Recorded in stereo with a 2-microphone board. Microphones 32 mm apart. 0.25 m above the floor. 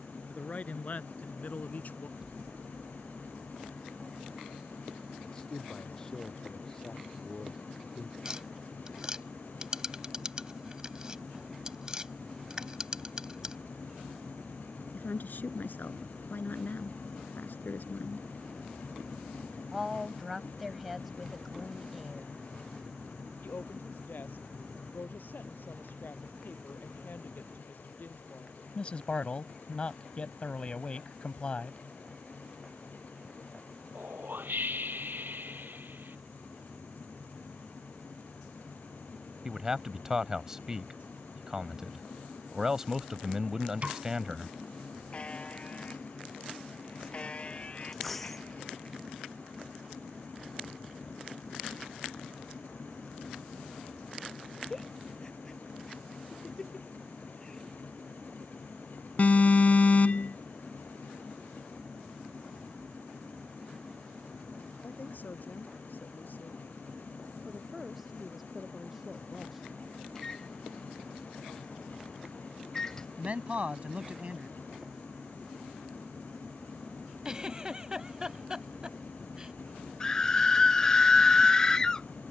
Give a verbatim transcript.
to the right and left in the middle of each book. Stood by the shore for a soft roar inside. If I'm to shoot myself, why not now? Passed through his mind. All dropped their heads with a gloomy air. He opened his desk, wrote a sentence on a scrap of paper, and handed it to Mister Dinsmore. Missus Bartle, not yet thoroughly awake, complied. He would have to be taught how to speak, he commented, or else most of the men wouldn't understand her. So, Jim, said Lucy. For the first, he was put upon a short bench. The men paused and looked at Andrew.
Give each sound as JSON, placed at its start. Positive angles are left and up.
{"t": 0.3, "sound": "a man speaking", "side_deg": 45}
{"t": 2.2, "sound": "an explosion", "side_deg": -25}
{"t": 5.2, "sound": "a man speaking", "side_deg": 20}
{"t": 8.2, "sound": "tapping", "side_deg": -25}
{"t": 14.9, "sound": "a woman speaking", "side_deg": 65}
{"t": 19.7, "sound": "a woman speaking", "side_deg": -5}
{"t": 23.4, "sound": "a woman speaking", "side_deg": 70}
{"t": 28.8, "sound": "a man speaking", "side_deg": 35}
{"t": 34.0, "sound": "a whoosh", "side_deg": -80}
{"t": 39.5, "sound": "a man speaking", "side_deg": -15}
{"t": 43.8, "sound": "a snare drum", "side_deg": -40}
{"t": 45.1, "sound": "a buzzer", "side_deg": 35}
{"t": 47.9, "sound": "a dropped coin", "side_deg": 5}
{"t": 54.7, "sound": "a giggle", "side_deg": 15}
{"t": 59.2, "sound": "an alarm", "side_deg": 45}
{"t": 64.8, "sound": "a woman speaking", "side_deg": 65}
{"t": 67.5, "sound": "a woman speaking", "side_deg": -5}
{"t": 70.2, "sound": "a microwave", "side_deg": 20}
{"t": 73.2, "sound": "a man speaking", "side_deg": -40}
{"t": 77.2, "sound": "a giggle", "side_deg": -25}
{"t": 80.0, "sound": "a scream", "side_deg": 20}